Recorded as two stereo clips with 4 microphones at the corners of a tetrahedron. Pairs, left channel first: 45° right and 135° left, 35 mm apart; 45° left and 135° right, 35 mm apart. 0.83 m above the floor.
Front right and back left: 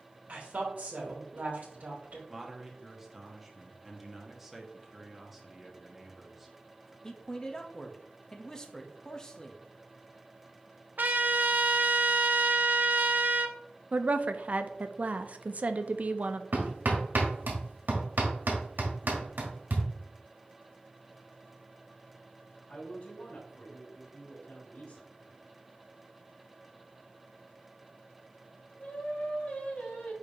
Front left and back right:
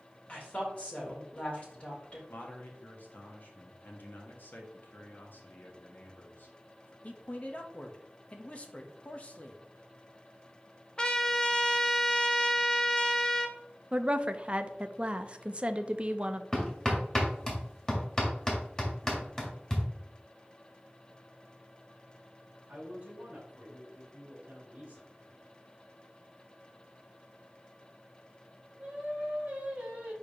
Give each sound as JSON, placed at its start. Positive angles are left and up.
{"t": 0.3, "sound": "a woman speaking", "azimuth_deg": 95, "distance_m": 3.0}
{"t": 2.3, "sound": "a man speaking", "azimuth_deg": 50, "distance_m": 1.4}
{"t": 7.0, "sound": "a man speaking", "azimuth_deg": 15, "distance_m": 0.8}
{"t": 11.0, "sound": "a trumpet", "azimuth_deg": 110, "distance_m": 0.7}
{"t": 13.9, "sound": "a woman speaking", "azimuth_deg": 170, "distance_m": 0.5}
{"t": 16.5, "sound": "hammering", "azimuth_deg": 115, "distance_m": 2.0}
{"t": 22.7, "sound": "a woman speaking", "azimuth_deg": -90, "distance_m": 3.0}
{"t": 28.8, "sound": "singing", "azimuth_deg": -80, "distance_m": 3.0}